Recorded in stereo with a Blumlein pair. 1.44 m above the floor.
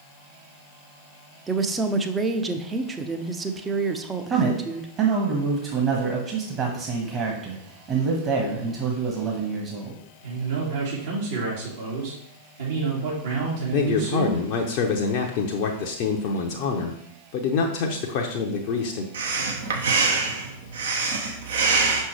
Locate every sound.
1.5 s a woman speaking: 15° right, 0.7 m
4.3 s a man speaking: 30° right, 1.5 m
10.2 s a man speaking: 65° right, 2 m
13.7 s a man speaking: 45° left, 0.8 m
19.1 s breathing: 65° right, 1.1 m